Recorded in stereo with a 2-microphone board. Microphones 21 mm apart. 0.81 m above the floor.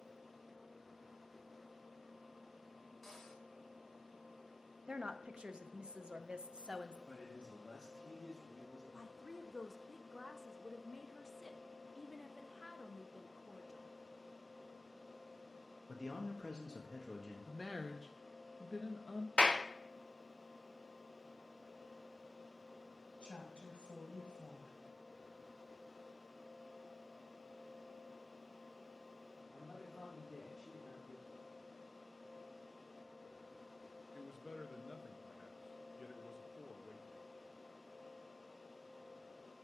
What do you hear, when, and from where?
3.0 s a cupboard door: 10° left (ahead or behind), 1.9 m
4.9 s a woman speaking: 45° right (ahead or behind), 0.6 m
7.1 s a man speaking: 70° left (ahead or behind), 3 m
8.9 s a woman speaking: 20° right (ahead or behind), 0.6 m
15.9 s a man speaking: 35° left (ahead or behind), 1.1 m
17.5 s a woman speaking: 5° left (ahead or behind), 0.5 m
19.4 s a clap: 60° left (ahead or behind), 0.6 m
23.2 s a woman speaking: 80° left, 3.5 m
29.5 s a man speaking: centre (ahead or behind), 1.9 m
34.1 s a man speaking: 20° left (ahead or behind), 0.7 m